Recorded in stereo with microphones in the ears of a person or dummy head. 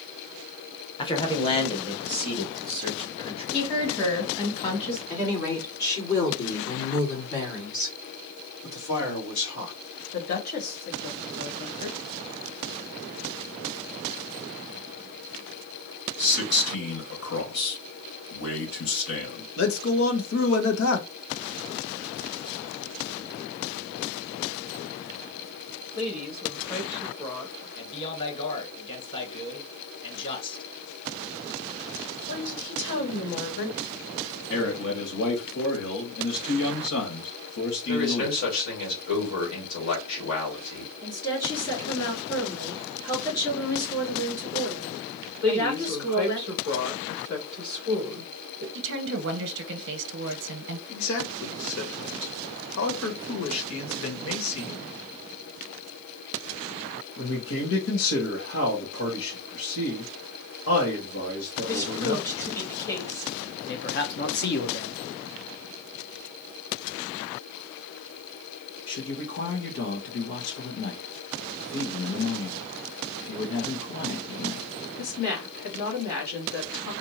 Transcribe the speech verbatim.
After having landed, they proceeded to search the country. He heard her, unconscious. At any rate, she will be on Newland bearings. But the fire was hot. The Duchess suggested Roseacre. Sixteen across. Way to stand. Let's go on through and attack. Ladies, when pipes are brought, and be on thy guard against thy good and just. What did he tell you, Margaret? Eric led his wife, Thorhild, and his two young sons, Thorstein and There is no such thing as over-intellectuality. Instead, she set her mouth firmly, helped the children restore the room to order. Ladies, and after school, when pipes are brought, affect his swoon. He turned her wonder-stricken face towards him, and... Exactly, said he. However foolish the incident may seem. When we came to consider how the party should proceed, I advised that this proved to be the case. They perhaps not see you again. Should you require your dog to be watchful at night, even in the morning, you would have him quiet at night. Miss Mapp had not imagined that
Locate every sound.
1.0 s a man speaking: 30° left (ahead or behind), 1.1 m
3.5 s a woman speaking: 30° left (ahead or behind), 1.7 m
5.1 s a woman speaking: 55° left (ahead or behind), 3 m
8.6 s a man speaking: 65° left (ahead or behind), 2.5 m
10.1 s a woman speaking: 60° left (ahead or behind), 1.3 m
16.2 s a man speaking: 80° left, 2 m
19.6 s a man speaking: 80° left, 1.2 m
25.9 s a woman speaking: 35° left (ahead or behind), 2.0 m
27.8 s a man speaking: 25° left (ahead or behind), 1.7 m
32.3 s a woman speaking: 75° left (ahead or behind), 2 m
34.5 s a man speaking: 85° left, 2.0 m
37.9 s a man speaking: 75° left (ahead or behind), 2 m
41.0 s a woman speaking: 25° left (ahead or behind), 3 m
45.4 s a woman speaking: 40° left (ahead or behind), 3 m
48.8 s a woman speaking: 70° right (ahead or behind), 1.0 m
50.9 s a man speaking: 70° left (ahead or behind), 1.6 m
57.2 s a man speaking: 70° left (ahead or behind), 1.3 m
61.7 s a woman speaking: 20° left (ahead or behind), 1.1 m
63.7 s a man speaking: 55° left (ahead or behind), 0.8 m
68.9 s a man speaking: 80° left, 1.1 m
75.0 s a woman speaking: 60° left (ahead or behind), 2 m